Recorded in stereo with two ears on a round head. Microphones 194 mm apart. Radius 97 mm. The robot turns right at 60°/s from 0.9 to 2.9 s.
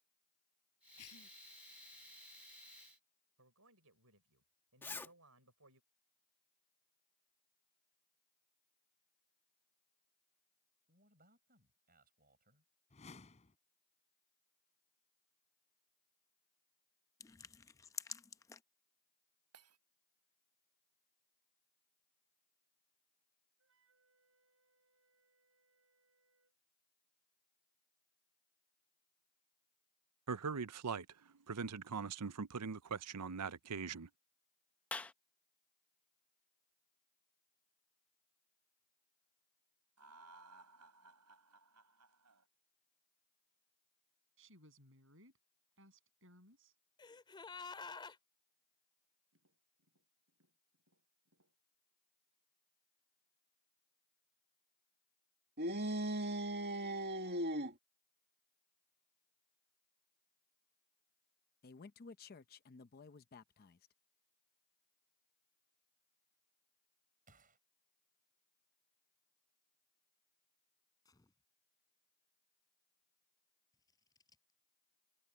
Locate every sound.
1.0 s a cough: 85° left; by 1.3 s 65° left (ahead or behind)
3.4 s a man speaking: 75° right (ahead or behind)
4.8 s a zipper: 10° left (ahead or behind)
10.9 s a man speaking: 40° right (ahead or behind)
12.9 s a whoosh: 30° left (ahead or behind)
17.2 s crushing: 15° left (ahead or behind)
19.5 s breaking glass: 75° right (ahead or behind)
23.6 s a flute: 65° right (ahead or behind)
30.3 s a man speaking: 75° right (ahead or behind)
34.9 s a clap: 5° left (ahead or behind)
40.0 s laughter: 80° right
44.4 s a woman speaking: 60° right (ahead or behind)
47.0 s a gasp: 20° left (ahead or behind)
49.3 s tapping: 65° right (ahead or behind)
55.6 s a shout: 50° right (ahead or behind)
61.6 s a man speaking: 45° left (ahead or behind)
67.3 s a gunshot: 40° right (ahead or behind)
71.0 s a gunshot: 15° left (ahead or behind)
73.7 s scissors: 15° left (ahead or behind)